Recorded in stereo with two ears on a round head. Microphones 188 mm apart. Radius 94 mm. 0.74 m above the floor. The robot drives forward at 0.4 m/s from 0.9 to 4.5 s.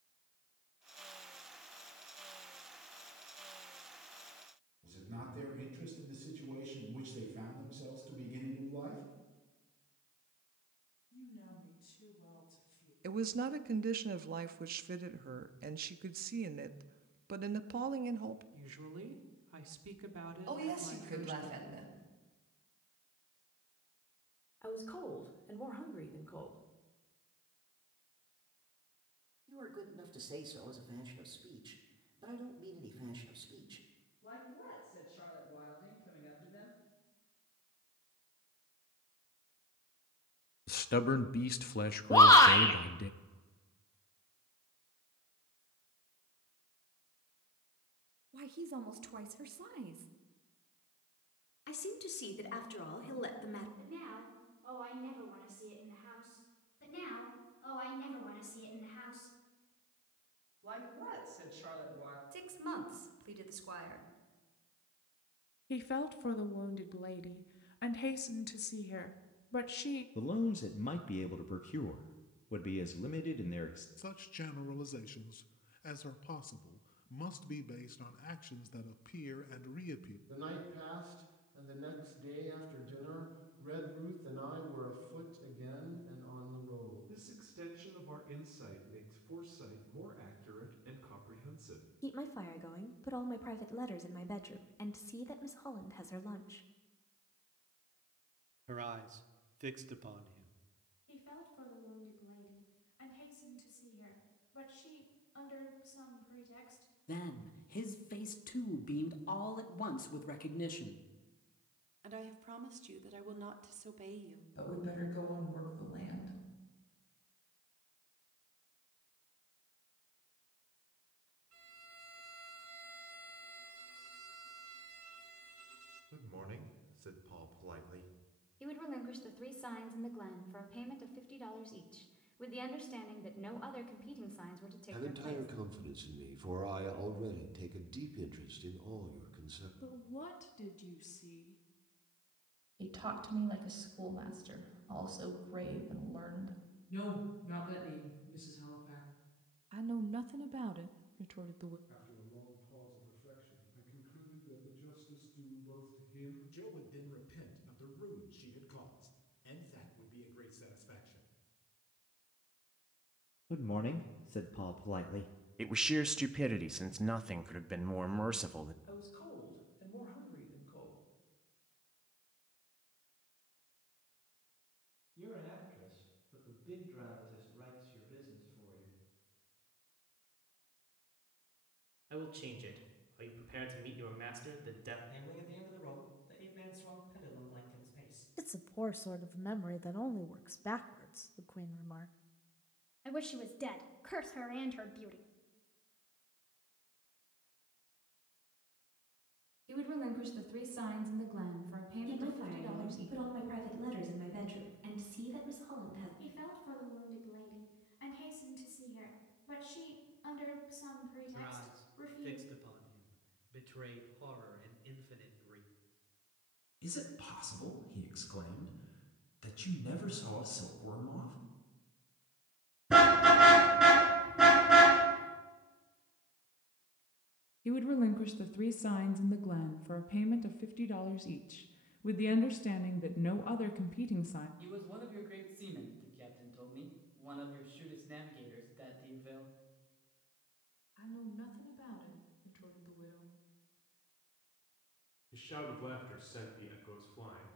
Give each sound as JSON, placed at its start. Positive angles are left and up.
{"t": 4.8, "sound": "a man speaking", "side_deg": -35, "distance_m": 9.0}
{"t": 11.1, "sound": "a woman speaking", "side_deg": 45, "distance_m": 6.0}
{"t": 13.0, "sound": "a woman speaking", "side_deg": -45, "distance_m": 0.7}
{"t": 18.5, "sound": "a woman speaking", "side_deg": -70, "distance_m": 1.4}
{"t": 20.5, "sound": "a woman speaking", "side_deg": -50, "distance_m": 5.0}
{"t": 24.6, "sound": "a woman speaking", "side_deg": 10, "distance_m": 1.7}
{"t": 29.5, "sound": "a man speaking", "side_deg": -25, "distance_m": 2.5}
{"t": 34.2, "sound": "a woman speaking", "side_deg": 45, "distance_m": 6.5}
{"t": 40.7, "sound": "a man speaking", "side_deg": 45, "distance_m": 0.7}
{"t": 42.1, "sound": "a shout", "side_deg": 15, "distance_m": 0.9}
{"t": 48.3, "sound": "a woman speaking", "side_deg": -45, "distance_m": 1.2}
{"t": 51.7, "sound": "a woman speaking", "side_deg": 55, "distance_m": 1.9}
{"t": 53.8, "sound": "a woman speaking", "side_deg": -45, "distance_m": 3.0}
{"t": 56.8, "sound": "a woman speaking", "side_deg": 45, "distance_m": 10.0}
{"t": 60.6, "sound": "a woman speaking", "side_deg": -50, "distance_m": 6.5}
{"t": 62.3, "sound": "a woman speaking", "side_deg": -80, "distance_m": 2.5}
{"t": 65.7, "sound": "a woman speaking", "side_deg": 50, "distance_m": 0.8}
{"t": 70.2, "sound": "a man speaking", "side_deg": 35, "distance_m": 0.6}
{"t": 74.0, "sound": "a man speaking", "side_deg": 40, "distance_m": 0.6}
{"t": 80.3, "sound": "a man speaking", "side_deg": -75, "distance_m": 3.5}
{"t": 87.1, "sound": "a man speaking", "side_deg": -70, "distance_m": 3.0}
{"t": 92.0, "sound": "a woman speaking", "side_deg": 15, "distance_m": 1.2}
{"t": 98.7, "sound": "a man speaking", "side_deg": -35, "distance_m": 1.0}
{"t": 101.1, "sound": "a woman speaking", "side_deg": 75, "distance_m": 4.5}
{"t": 107.1, "sound": "a man speaking", "side_deg": 40, "distance_m": 1.2}
{"t": 112.0, "sound": "a woman speaking", "side_deg": -35, "distance_m": 1.3}
{"t": 114.5, "sound": "a woman speaking", "side_deg": 55, "distance_m": 5.0}
{"t": 121.5, "sound": "a violin", "side_deg": -85, "distance_m": 4.5}
{"t": 126.1, "sound": "a man speaking", "side_deg": -65, "distance_m": 2.0}
{"t": 128.6, "sound": "a woman speaking", "side_deg": 5, "distance_m": 2.5}
{"t": 134.9, "sound": "a man speaking", "side_deg": -25, "distance_m": 1.7}
{"t": 139.8, "sound": "a woman speaking", "side_deg": 35, "distance_m": 1.1}
{"t": 142.8, "sound": "a woman speaking", "side_deg": -25, "distance_m": 3.5}
{"t": 146.9, "sound": "a woman speaking", "side_deg": 40, "distance_m": 7.0}
{"t": 149.7, "sound": "a woman speaking", "side_deg": -30, "distance_m": 0.7}
{"t": 151.9, "sound": "a man speaking", "side_deg": 40, "distance_m": 9.5}
{"t": 156.5, "sound": "a man speaking", "side_deg": 75, "distance_m": 2.5}
{"t": 163.5, "sound": "a man speaking", "side_deg": 35, "distance_m": 0.7}
{"t": 165.6, "sound": "a man speaking", "side_deg": -5, "distance_m": 0.6}
{"t": 168.8, "sound": "a woman speaking", "side_deg": 45, "distance_m": 3.5}
{"t": 175.2, "sound": "a man speaking", "side_deg": -5, "distance_m": 5.5}
{"t": 182.1, "sound": "a man speaking", "side_deg": -45, "distance_m": 1.7}
{"t": 185.1, "sound": "a man speaking", "side_deg": 50, "distance_m": 9.5}
{"t": 188.4, "sound": "a woman speaking", "side_deg": 10, "distance_m": 0.6}
{"t": 193.1, "sound": "a woman speaking", "side_deg": 5, "distance_m": 1.3}
{"t": 199.7, "sound": "a woman speaking", "side_deg": -65, "distance_m": 3.5}
{"t": 202.1, "sound": "a woman speaking", "side_deg": -40, "distance_m": 6.5}
{"t": 206.2, "sound": "a woman speaking", "side_deg": 55, "distance_m": 5.5}
{"t": 211.3, "sound": "a man speaking", "side_deg": -60, "distance_m": 3.0}
{"t": 216.8, "sound": "a man speaking", "side_deg": 80, "distance_m": 3.5}
{"t": 222.9, "sound": "a car horn", "side_deg": -5, "distance_m": 5.5}
{"t": 227.7, "sound": "a woman speaking", "side_deg": 40, "distance_m": 0.7}
{"t": 234.6, "sound": "a man speaking", "side_deg": -10, "distance_m": 4.0}
{"t": 241.0, "sound": "a woman speaking", "side_deg": 75, "distance_m": 3.5}
{"t": 245.3, "sound": "a man speaking", "side_deg": 25, "distance_m": 2.5}